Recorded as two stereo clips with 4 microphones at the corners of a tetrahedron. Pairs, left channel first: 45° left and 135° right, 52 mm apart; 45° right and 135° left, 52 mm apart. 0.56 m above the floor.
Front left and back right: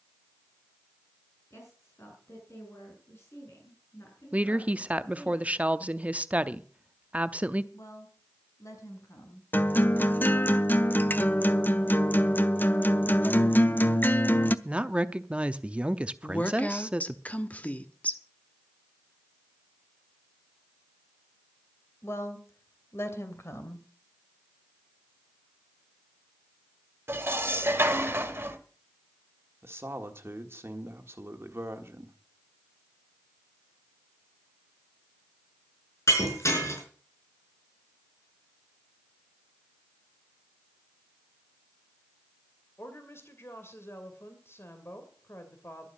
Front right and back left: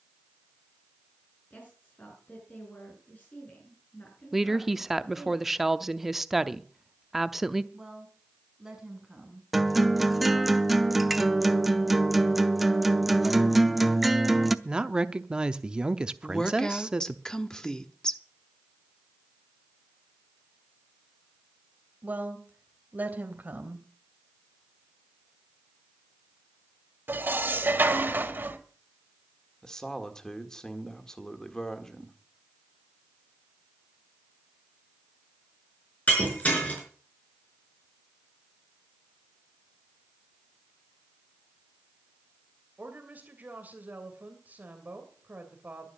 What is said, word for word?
Guests felt that they were receiving, not Later he conferring, sat before the gifts. shelves in his study, absently. Well, let him come. Not recognize the youngest princess? Workout says a... complete. Well, let him come. The solitude seemed absolutely virgin. Order Mister Joss's elephant, Sambo, cried the father.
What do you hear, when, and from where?
1.5 s a woman speaking: 10° left, 6 m
4.3 s a woman speaking: 150° right, 0.6 m
7.7 s a woman speaking: 55° left, 4.5 m
9.5 s a guitar: 50° left, 0.6 m
14.7 s a woman speaking: 175° right, 0.7 m
16.2 s a woman speaking: 20° left, 0.9 m
22.0 s a woman speaking: 80° left, 2 m
27.1 s dishes clattering: straight behind, 1.5 m
29.6 s a man speaking: 120° right, 1.6 m
36.1 s breaking glass: 15° left, 5 m
42.8 s a woman speaking: 80° left, 2.5 m